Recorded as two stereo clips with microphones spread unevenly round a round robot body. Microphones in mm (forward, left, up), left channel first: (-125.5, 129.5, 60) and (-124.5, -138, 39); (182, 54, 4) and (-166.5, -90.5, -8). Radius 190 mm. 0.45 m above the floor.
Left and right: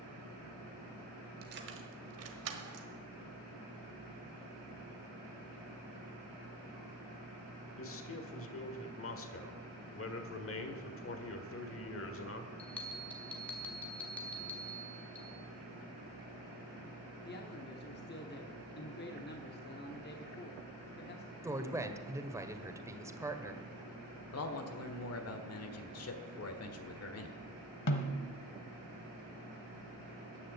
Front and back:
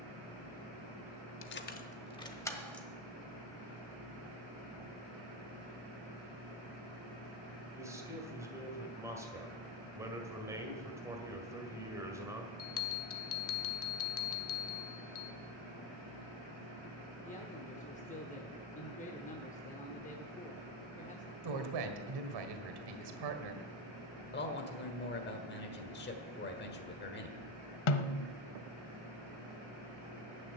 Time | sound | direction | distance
1.4 | keys jangling | 35° right | 0.8 m
7.8 | a man speaking | 120° left | 1.8 m
12.6 | a bell | straight ahead | 1.2 m
17.2 | a man speaking | 80° left | 1.1 m
21.4 | a woman speaking | 165° right | 1.7 m
24.3 | a man speaking | 85° left | 1.5 m
27.9 | a snare drum | 50° left | 0.7 m